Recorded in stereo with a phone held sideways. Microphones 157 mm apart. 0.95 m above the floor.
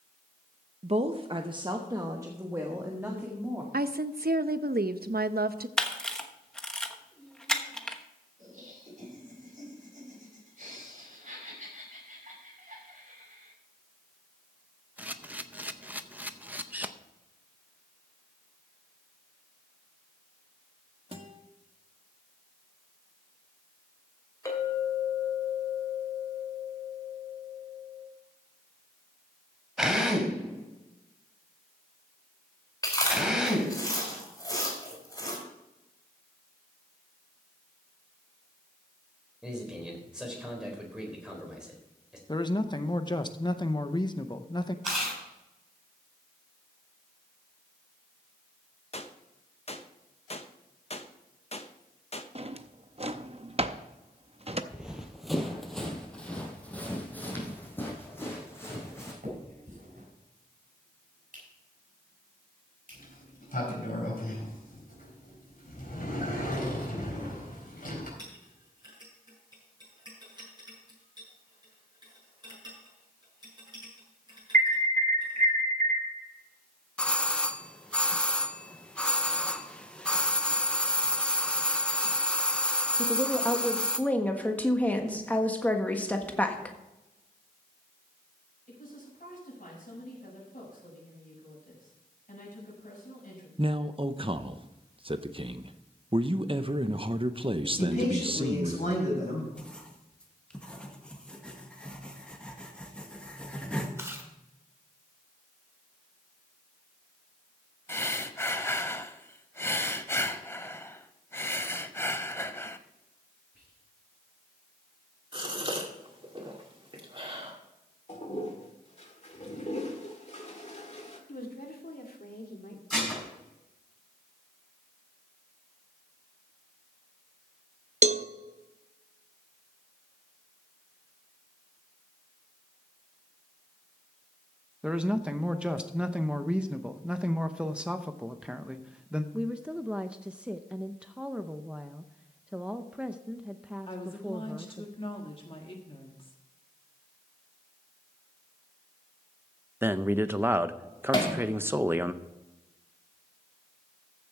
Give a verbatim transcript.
Both are the self-knowledge of the will and nothing more. I sincerely believed my love to... In his opinion, such conduct would greatly compromise it. There is nothing more just, nothing more reasonable, nothing... Pocket door opening. With a little outward fling of her two hands, Alice Gregory stepped back. It was a surprise to find so many other folks living in the eucalyptus, and I took a personal interest... Now, O'Connell, said the king, were you ever in a harder place than to be seen with... explained to them. There is nothing more just, nothing more reasonable, nothing more philosophical, apparently, than... We were still obliged to sit an intolerable while, till all present had passed before her. I was obliged to acknowledge my ignorance. Then read it aloud, concentrating solely on...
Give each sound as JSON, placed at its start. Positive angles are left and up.
{"t": 0.8, "sound": "a woman speaking", "side_deg": -45, "distance_m": 0.6}
{"t": 3.7, "sound": "a woman speaking", "side_deg": -75, "distance_m": 0.6}
{"t": 5.8, "sound": "a camera shutter", "side_deg": 5, "distance_m": 1.1}
{"t": 8.4, "sound": "laughter", "side_deg": -50, "distance_m": 7.0}
{"t": 15.0, "sound": "a camera shutter", "side_deg": -10, "distance_m": 0.6}
{"t": 21.1, "sound": "a guitar", "side_deg": -35, "distance_m": 1.5}
{"t": 24.4, "sound": "a clink", "side_deg": 20, "distance_m": 2.5}
{"t": 29.8, "sound": "a drill", "side_deg": -5, "distance_m": 2.0}
{"t": 32.8, "sound": "chewing", "side_deg": 20, "distance_m": 4.5}
{"t": 39.4, "sound": "a man speaking", "side_deg": -5, "distance_m": 3.5}
{"t": 42.3, "sound": "a man speaking", "side_deg": 30, "distance_m": 0.8}
{"t": 44.9, "sound": "chewing", "side_deg": 0, "distance_m": 7.0}
{"t": 48.9, "sound": "a gunshot", "side_deg": 40, "distance_m": 0.8}
{"t": 52.4, "sound": "a drawer", "side_deg": -40, "distance_m": 0.6}
{"t": 54.7, "sound": "running footsteps", "side_deg": -5, "distance_m": 1.5}
{"t": 59.2, "sound": "a finger snap", "side_deg": -55, "distance_m": 6.5}
{"t": 62.9, "sound": "a sliding door", "side_deg": 65, "distance_m": 4.5}
{"t": 68.2, "sound": "a clink", "side_deg": -25, "distance_m": 7.5}
{"t": 74.5, "sound": "an alarm", "side_deg": -55, "distance_m": 4.0}
{"t": 77.0, "sound": "a doorbell", "side_deg": 5, "distance_m": 0.7}
{"t": 83.0, "sound": "a woman speaking", "side_deg": 10, "distance_m": 1.4}
{"t": 88.7, "sound": "a woman speaking", "side_deg": 55, "distance_m": 6.0}
{"t": 93.6, "sound": "a man speaking", "side_deg": -35, "distance_m": 0.7}
{"t": 97.8, "sound": "a man speaking", "side_deg": 50, "distance_m": 5.5}
{"t": 99.6, "sound": "writing", "side_deg": 5, "distance_m": 1.6}
{"t": 104.0, "sound": "chewing", "side_deg": -15, "distance_m": 1.7}
{"t": 107.9, "sound": "breathing", "side_deg": 15, "distance_m": 0.8}
{"t": 113.5, "sound": "whispering", "side_deg": -10, "distance_m": 7.5}
{"t": 115.3, "sound": "a gasp", "side_deg": -35, "distance_m": 2.5}
{"t": 118.1, "sound": "a toilet flushing", "side_deg": 45, "distance_m": 1.8}
{"t": 121.3, "sound": "a woman speaking", "side_deg": 70, "distance_m": 2.0}
{"t": 122.9, "sound": "dishes clattering", "side_deg": 0, "distance_m": 5.0}
{"t": 128.0, "sound": "a cowbell", "side_deg": -45, "distance_m": 0.5}
{"t": 134.8, "sound": "a man speaking", "side_deg": -5, "distance_m": 0.8}
{"t": 139.3, "sound": "a woman speaking", "side_deg": -5, "distance_m": 0.6}
{"t": 143.9, "sound": "a woman speaking", "side_deg": 35, "distance_m": 1.5}
{"t": 149.8, "sound": "a man speaking", "side_deg": -15, "distance_m": 0.5}
{"t": 151.1, "sound": "hammering", "side_deg": 30, "distance_m": 2.5}